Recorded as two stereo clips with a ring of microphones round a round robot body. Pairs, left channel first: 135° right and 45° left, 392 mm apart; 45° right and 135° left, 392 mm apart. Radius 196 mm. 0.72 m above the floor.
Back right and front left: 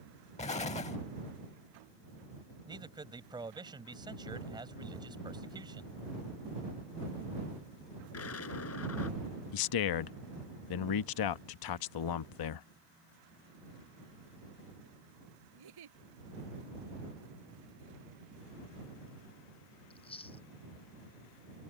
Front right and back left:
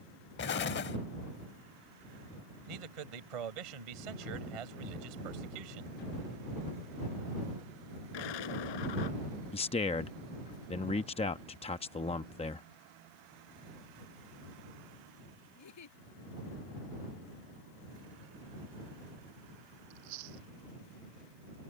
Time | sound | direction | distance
0.4 | an explosion | 75° right | ?
2.7 | a man speaking | 125° left | ?
8.1 | an explosion | 75° right | ?
9.5 | a man speaking | 120° right | ?
15.5 | a giggle | 10° left | ?
19.9 | chewing | 145° left | ?